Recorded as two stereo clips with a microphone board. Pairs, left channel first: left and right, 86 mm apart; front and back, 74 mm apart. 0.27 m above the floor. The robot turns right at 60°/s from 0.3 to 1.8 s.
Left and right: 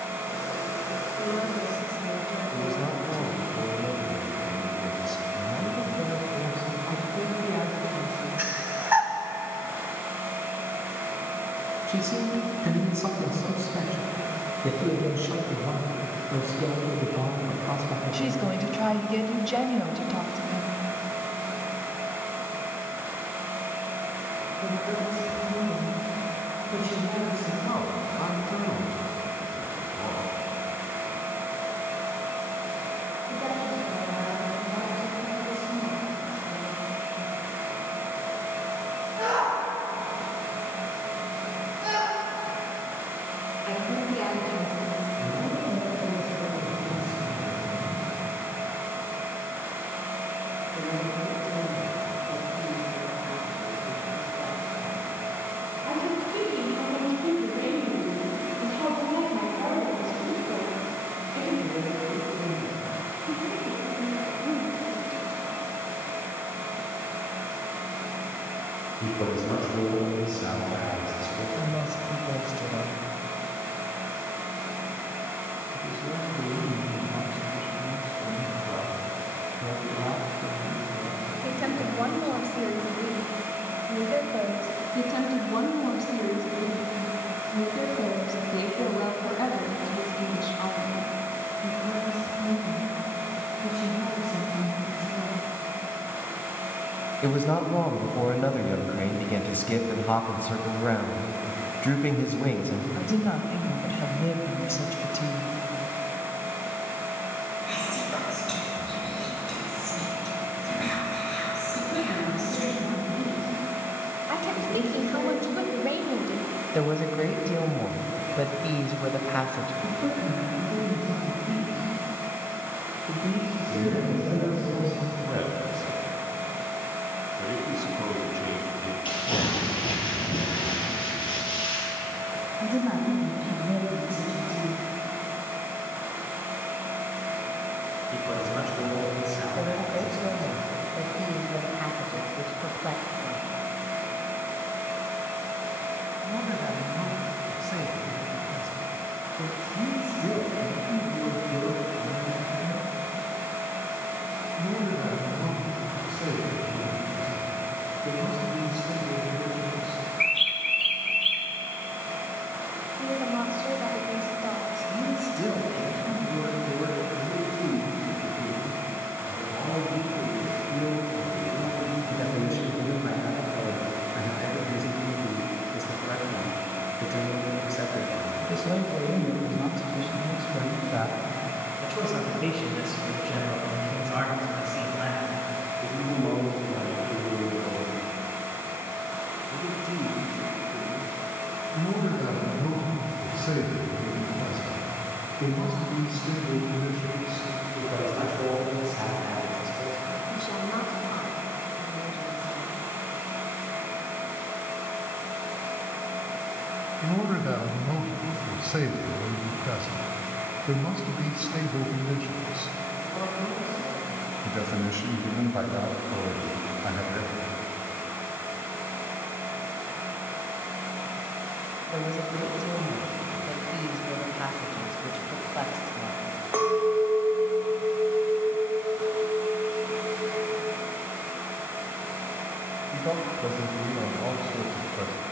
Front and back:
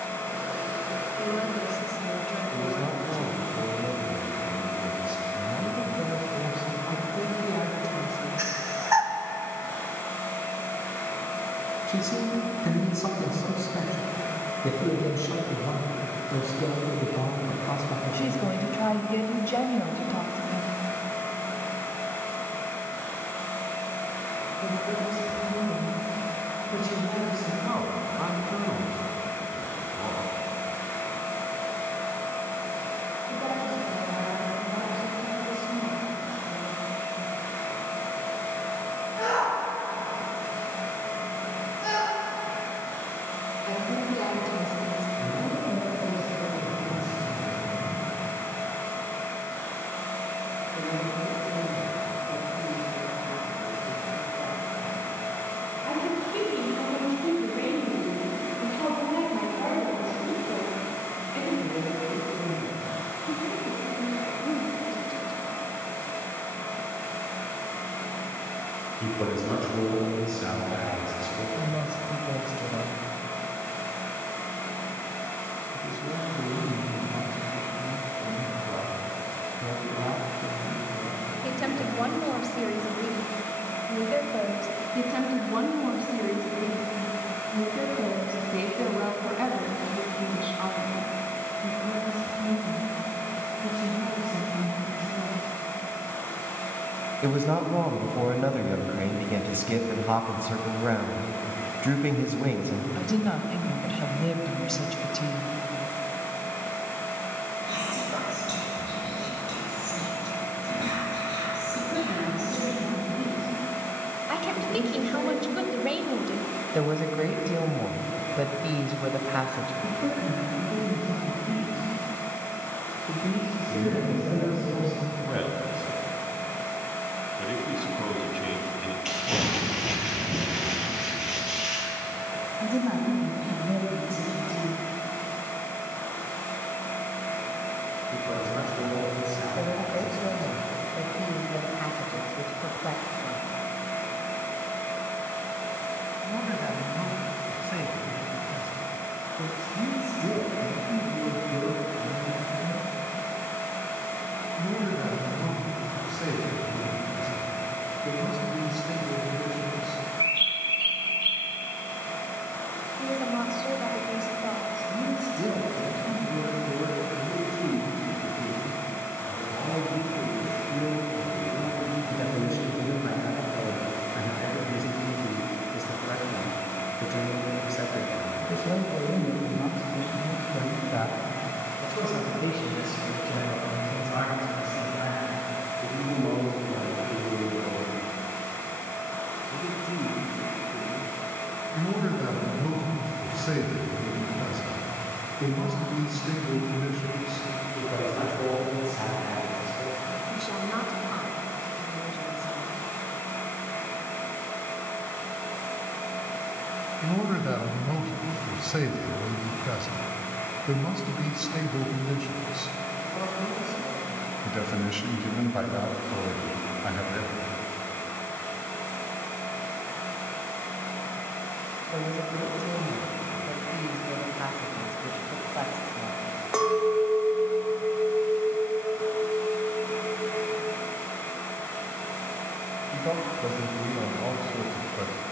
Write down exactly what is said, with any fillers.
It was not long before another man came to give us another verse or some completely out of place one. She seemed to mean something so special, yet he again shut the wonder, though scared of the dawn of a prospect of... She's going to try and get Eugenio to talk to him. But that was the feeling that she never said. No, I'm through. Whoa. The Duchess called out and watched the people with a smile. I cleaned the advertisements and then the air was a little frustrating. It was late for the night, but Hughes lit happily his big black pipe. I kept thinking how much good Lorraine would do, and how glad my father was to meet her. And he lit his cigarette. He tried to get me to drink. He put as much wool in his saddlebags as fit. I must be bolstered up. It was like the wind in Constance's transformed brush, like the last of the breath. He attempted one more series of readings. Made their prayers. He attempted one more series of readings. Made their prayers. Bade farewell forever to his English island. His heart was pounding, but she had something to say. It was not long before another young crane began to skip and hop and circle around, drooping his wings and... I did not think I could have lived under such fatigue. I kept thinking how much good the rain would do. There was a great deal more, but these were the passages. The beasts well, sir. But if we suppose a change in... I did not think I could have lived under such fatigue. He put as much wool in his saddle. There was a great deal more, but these were the passages which perplexed one. Nor did that moment save him from the present, but stand still and keep your good eye after him. Nor did that moment save him from the present, but must have been stable conditions. He was a monster that had racing thoughts. Stand still and keep your dork little tubes of the pig, of all you foolish field of the world. The definition given by Adam Elliot, I have every reason to believe, is the correct one, the generally accepted one. This length or limit is not sufficiently explained the fact. A choice application of this for the general of King's arguments may seem lacking. But you alone know the will of little tubes of the pig. In order that a moment save it from the present, there must be stable conditions. He put as much wool in his saddlebags as fit. He shall not depart, the angel said. In order that a moment for saving may be present, there must be stable conditions. The definition given by that authority, I have every. There was a great deal more, but these were the passages which perplexed one. He talked pleasantly on all sorts of questions.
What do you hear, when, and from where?
1.2 s a woman speaking: 50° left, 2.5 m; by 3.5 s 85° left, 2.5 m
2.5 s a man speaking: 160° left, 1.6 m
5.3 s a man speaking: 130° left, 1.5 m
6.9 s a woman speaking: 30° left, 2 m
8.4 s breathing: 145° right, 1.2 m
11.9 s a man speaking: 40° right, 2 m
18.1 s a woman speaking: 10° right, 1.0 m
24.6 s a woman speaking: 30° right, 5 m
27.6 s a man speaking: 105° left, 2.0 m
33.3 s a woman speaking: 150° right, 5.5 m
39.2 s a shout: 60° right, 4 m
43.7 s a woman speaking: 20° left, 3 m
45.2 s a man speaking: 95° right, 6.5 m
50.7 s a woman speaking: 170° left, 5 m
55.8 s a woman speaking: 60° right, 5.5 m
61.6 s a woman speaking: 90° right, 5 m
63.3 s a woman speaking: 20° right, 4 m
69.0 s a man speaking: 80° left, 5 m
71.6 s a woman speaking: 155° right, 1.0 m
75.7 s a man speaking: 155° right, 2 m
81.4 s a woman speaking: 80° right, 1.0 m
85.0 s a woman speaking: 115° left, 1.9 m
91.6 s a woman speaking: straight behind, 3 m
97.2 s a man speaking: 140° left, 1.1 m
103.0 s a woman speaking: 75° left, 1.1 m
107.7 s whispering: 170° left, 5 m
111.8 s a woman speaking: 80° left, 6 m
114.3 s a woman speaking: 110° right, 1.1 m
116.7 s a woman speaking: 140° left, 0.9 m
119.8 s a woman speaking: 125° right, 3.5 m
123.7 s a man speaking: 80° right, 6.5 m
125.2 s a man speaking: 110° right, 1.6 m
129.1 s crumpling: 100° left, 3.5 m
132.6 s a woman speaking: 145° right, 1.5 m
138.1 s a man speaking: 175° right, 4 m
139.6 s a woman speaking: 35° right, 1.0 m
146.2 s a man speaking: 125° right, 1.4 m
149.6 s a man speaking: 145° left, 1.9 m
154.5 s a man speaking: 90° right, 5 m
160.2 s a bird: 175° left, 2 m
163.0 s a woman speaking: 120° right, 1.1 m
164.8 s a man speaking: straight behind, 3.5 m
167.2 s a man speaking: 80° left, 3.5 m
172.1 s a man speaking: 40° left, 3 m
178.4 s a man speaking: 10° right, 1.5 m
181.8 s a man speaking: 15° right, 3.5 m
185.8 s a man speaking: 170° left, 6.5 m
189.5 s a man speaking: 45° right, 2.5 m
191.7 s a man speaking: 90° left, 4 m
197.8 s a man speaking: 70° right, 5.5 m
200.3 s a woman speaking: 85° left, 2.5 m
207.0 s a man speaking: 125° right, 0.9 m
213.0 s a man speaking: 25° left, 2.5 m
214.4 s a man speaking: 100° right, 1.3 m
221.9 s a woman speaking: 165° right, 1.3 m
226.5 s a clink: 115° right, 0.6 m
232.9 s a man speaking: 140° right, 1.1 m